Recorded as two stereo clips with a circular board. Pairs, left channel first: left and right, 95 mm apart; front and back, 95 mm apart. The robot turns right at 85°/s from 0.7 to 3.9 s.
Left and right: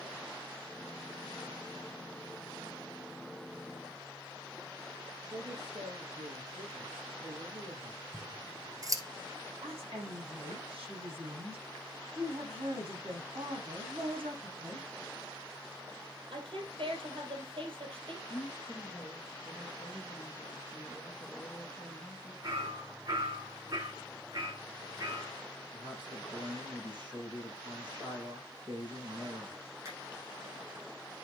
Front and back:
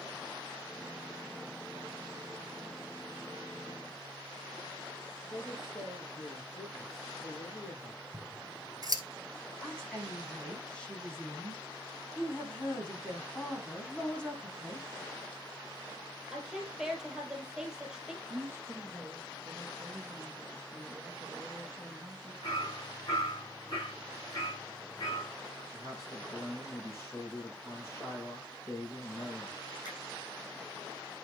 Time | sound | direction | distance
5.3 | a man speaking | 50° right | 8 m
8.1 | scissors | 135° right | 1.3 m
9.6 | a woman speaking | 75° right | 5 m
16.3 | a woman speaking | 95° right | 3 m
18.3 | a woman speaking | 130° left | 1.5 m
22.4 | hammering | 40° right | 7.5 m
25.7 | a man speaking | 60° right | 5 m
29.9 | a finger snap | 40° right | 5.5 m